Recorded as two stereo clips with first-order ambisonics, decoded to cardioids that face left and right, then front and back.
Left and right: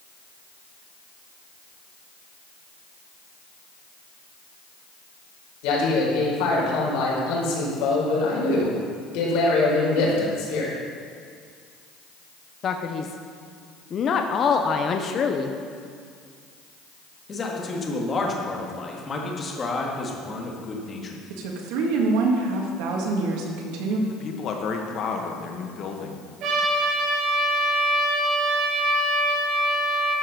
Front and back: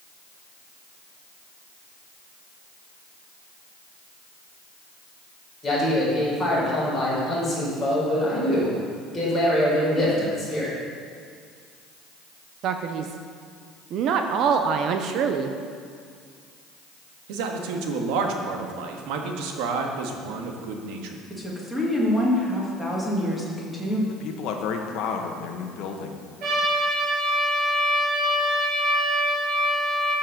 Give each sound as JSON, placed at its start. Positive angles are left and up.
{"t": 5.6, "sound": "a man speaking", "azimuth_deg": 85, "distance_m": 4.5}
{"t": 12.6, "sound": "a man speaking", "azimuth_deg": 145, "distance_m": 0.7}
{"t": 17.3, "sound": "a man speaking", "azimuth_deg": 160, "distance_m": 1.5}
{"t": 21.3, "sound": "a woman speaking", "azimuth_deg": -95, "distance_m": 2.0}
{"t": 24.1, "sound": "a man speaking", "azimuth_deg": 40, "distance_m": 1.3}
{"t": 26.4, "sound": "a trumpet", "azimuth_deg": -130, "distance_m": 4.5}